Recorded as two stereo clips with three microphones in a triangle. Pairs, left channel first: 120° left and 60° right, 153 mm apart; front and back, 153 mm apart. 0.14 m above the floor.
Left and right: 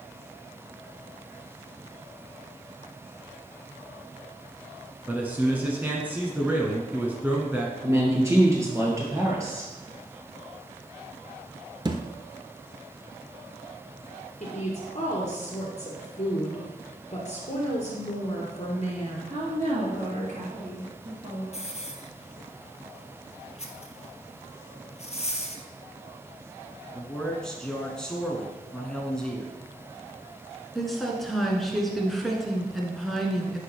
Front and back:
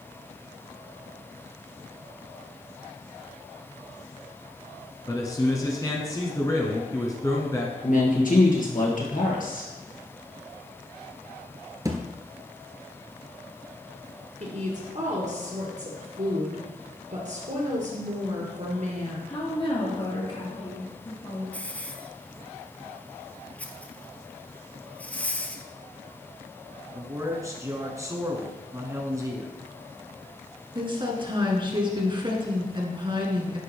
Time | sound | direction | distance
5.1 | a man speaking | straight ahead | 1.1 m
7.8 | a woman speaking | 10° left | 2.5 m
11.8 | a thud | 115° right | 0.8 m
14.4 | a woman speaking | 155° left | 2.5 m
19.3 | a woman speaking | 45° right | 3 m
21.5 | a hiss | 80° left | 0.7 m
26.9 | a man speaking | 160° right | 1.2 m
30.8 | a woman speaking | 150° right | 1.5 m